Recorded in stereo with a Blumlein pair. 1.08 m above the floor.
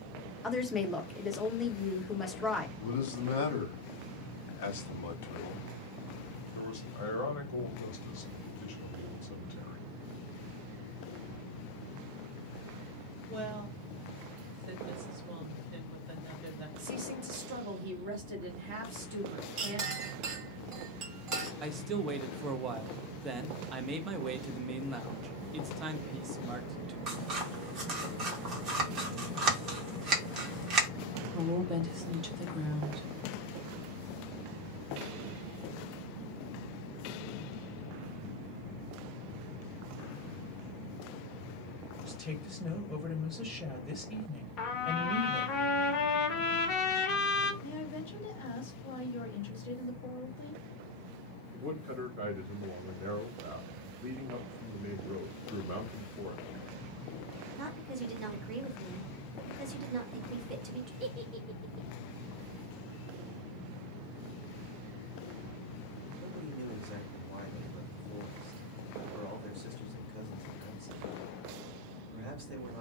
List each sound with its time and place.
0.4 s a woman speaking: 10° left, 0.7 m
2.8 s a man speaking: 60° left, 0.7 m
6.5 s a man speaking: 50° left, 1.2 m
13.3 s a woman speaking: 35° right, 1.3 m
16.8 s a woman speaking: 50° right, 1.3 m
19.6 s a clink: 40° right, 1.4 m
21.6 s a man speaking: 30° right, 0.5 m
27.1 s scissors: 35° right, 1.0 m
31.3 s a woman speaking: 20° right, 0.6 m
42.0 s a woman speaking: 5° right, 1.0 m
44.6 s a trumpet: 35° left, 0.9 m
47.6 s a woman speaking: 60° left, 1.2 m
51.5 s a man speaking: 45° right, 1.4 m
57.6 s a woman speaking: 30° right, 1.0 m
61.0 s a giggle: 35° right, 0.6 m
66.2 s a man speaking: 35° right, 1.2 m